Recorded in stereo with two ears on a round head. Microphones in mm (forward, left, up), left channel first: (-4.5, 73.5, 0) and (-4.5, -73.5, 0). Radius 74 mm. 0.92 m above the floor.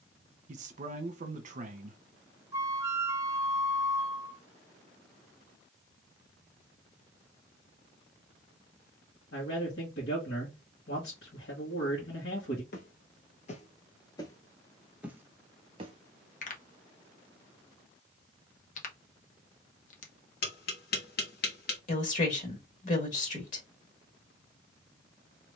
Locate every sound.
0.5 s a man speaking: 45° right (ahead or behind), 0.9 m
2.5 s a flute: 15° right (ahead or behind), 0.7 m
9.3 s a man speaking: 60° left (ahead or behind), 1.7 m
12.7 s footsteps: 55° left (ahead or behind), 1.5 m; by 15.9 s 35° right (ahead or behind), 1.1 m
16.4 s a pop: 45° left (ahead or behind), 0.9 m
20.4 s tapping: 60° left (ahead or behind), 1.5 m
21.9 s a woman speaking: 45° left (ahead or behind), 1.4 m